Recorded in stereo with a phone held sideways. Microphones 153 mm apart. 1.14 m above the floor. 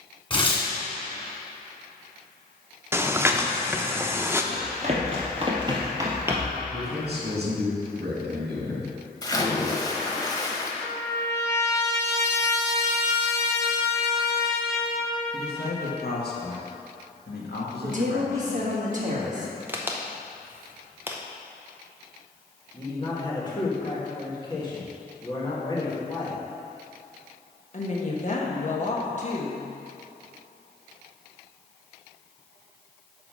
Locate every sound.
0.3 s tearing paper: 30° left (ahead or behind), 1.5 m
2.9 s breathing: 15° right (ahead or behind), 0.5 m
4.5 s running footsteps: 45° right (ahead or behind), 1.9 m; by 6.6 s 10° right (ahead or behind), 1.5 m
6.7 s a man speaking: 80° right, 2 m
9.2 s a splash: 25° left (ahead or behind), 1.0 m
10.8 s a trumpet: 20° left (ahead or behind), 1.8 m
15.3 s a man speaking: 75° left (ahead or behind), 1.5 m
17.8 s a woman speaking: 50° right (ahead or behind), 1.5 m
19.7 s a crack: 15° right (ahead or behind), 0.7 m
22.7 s a man speaking: 25° left (ahead or behind), 1.7 m
27.7 s a woman speaking: 45° left (ahead or behind), 1.3 m